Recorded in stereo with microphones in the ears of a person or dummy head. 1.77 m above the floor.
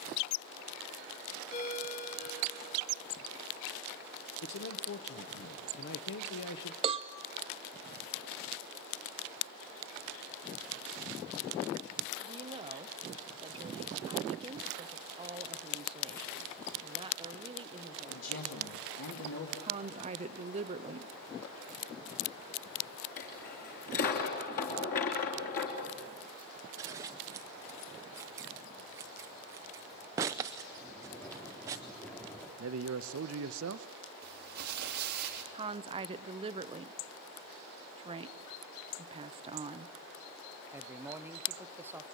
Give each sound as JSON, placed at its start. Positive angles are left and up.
{"t": 1.5, "sound": "a ringtone", "side_deg": 40, "distance_m": 2.0}
{"t": 4.4, "sound": "a man speaking", "side_deg": 55, "distance_m": 1.1}
{"t": 6.8, "sound": "a cowbell", "side_deg": -30, "distance_m": 1.0}
{"t": 12.2, "sound": "a woman speaking", "side_deg": -30, "distance_m": 1.2}
{"t": 18.1, "sound": "a man speaking", "side_deg": 70, "distance_m": 3.0}
{"t": 19.6, "sound": "a woman speaking", "side_deg": -35, "distance_m": 1.0}
{"t": 21.4, "sound": "footsteps", "side_deg": 60, "distance_m": 4.5}
{"t": 23.2, "sound": "a dropped coin", "side_deg": 45, "distance_m": 3.0}
{"t": 26.8, "sound": "scissors", "side_deg": -15, "distance_m": 0.6}
{"t": 30.8, "sound": "snoring", "side_deg": 5, "distance_m": 4.0}
{"t": 32.6, "sound": "a man speaking", "side_deg": -70, "distance_m": 0.8}
{"t": 34.2, "sound": "crumpling", "side_deg": -60, "distance_m": 3.5}
{"t": 35.5, "sound": "a woman speaking", "side_deg": -30, "distance_m": 1.0}
{"t": 40.7, "sound": "a man speaking", "side_deg": -15, "distance_m": 1.0}